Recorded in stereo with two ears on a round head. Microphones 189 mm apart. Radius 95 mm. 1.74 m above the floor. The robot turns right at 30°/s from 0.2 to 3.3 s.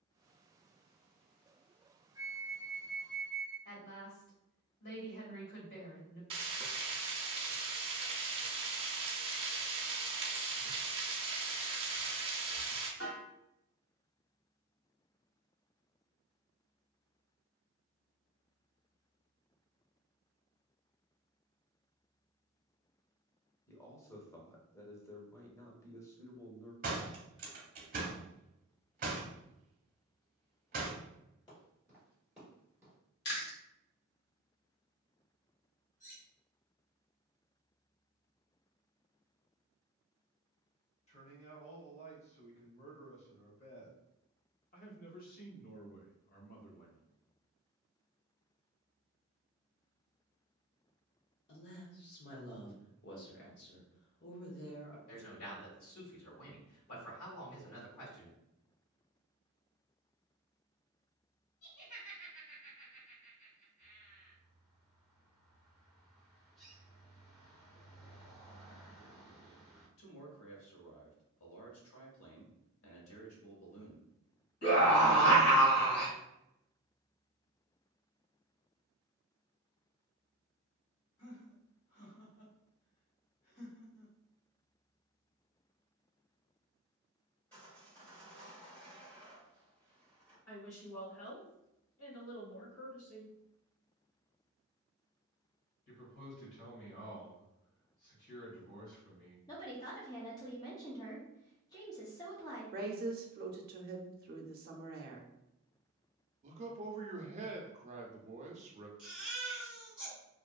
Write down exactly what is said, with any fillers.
At last, Lady Henry could bear it no He also thought that as there might not be a suitable nurse turning out all the lights so he can murder us in our bed. I have never seen Norway, our motherland. Alas, my love, was her answer, over there are There's no doubt that the Sufis are winning, but for how long is another question. Two more crafts arrived, a large triplane and a dirigible balloon. I wish you all health and a little more courtesy. You proposed to tell me all, secure a divorce from me. Nobody thought of Hannah till you mentioned her. James is so obliged. Phrases floated to him through the summer air. Look up over your head, cried the voice.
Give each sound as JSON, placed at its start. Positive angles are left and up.
{"t": 2.1, "sound": "a flute", "azimuth_deg": -25, "distance_m": 1.2}
{"t": 3.6, "sound": "a woman speaking", "side_deg": 55, "distance_m": 1.8}
{"t": 6.3, "sound": "frying", "side_deg": -30, "distance_m": 0.6}
{"t": 13.0, "sound": "a snare drum", "side_deg": 65, "distance_m": 1.7}
{"t": 23.7, "sound": "a man speaking", "side_deg": 15, "distance_m": 0.6}
{"t": 26.8, "sound": "a door slam", "side_deg": -40, "distance_m": 0.8}
{"t": 31.5, "sound": "footsteps", "side_deg": 20, "distance_m": 1.8}
{"t": 33.2, "sound": "chewing", "side_deg": 55, "distance_m": 1.0}
{"t": 36.0, "sound": "cutlery clinking", "side_deg": 35, "distance_m": 1.4}
{"t": 41.1, "sound": "a man speaking", "side_deg": 30, "distance_m": 0.9}
{"t": 44.7, "sound": "a man speaking", "side_deg": 45, "distance_m": 0.7}
{"t": 51.5, "sound": "a man speaking", "side_deg": 55, "distance_m": 0.9}
{"t": 55.1, "sound": "a man speaking", "side_deg": 60, "distance_m": 1.6}
{"t": 61.6, "sound": "laughter", "side_deg": 50, "distance_m": 1.9}
{"t": 63.8, "sound": "a bird", "side_deg": 0, "distance_m": 0.7}
{"t": 70.0, "sound": "a man speaking", "side_deg": 70, "distance_m": 0.9}
{"t": 74.6, "sound": "a scream", "side_deg": 70, "distance_m": 1.7}
{"t": 81.2, "sound": "laughter", "side_deg": 65, "distance_m": 1.6}
{"t": 87.5, "sound": "sawing", "side_deg": 5, "distance_m": 1.7}
{"t": 90.5, "sound": "a woman speaking", "side_deg": 75, "distance_m": 1.5}
{"t": 95.9, "sound": "a man speaking", "side_deg": 60, "distance_m": 2.0}
{"t": 99.5, "sound": "a woman speaking", "side_deg": 20, "distance_m": 0.7}
{"t": 102.7, "sound": "a woman speaking", "side_deg": -45, "distance_m": 0.6}
{"t": 106.4, "sound": "a man speaking", "side_deg": -35, "distance_m": 0.6}
{"t": 109.0, "sound": "a baby crying", "side_deg": -5, "distance_m": 1.5}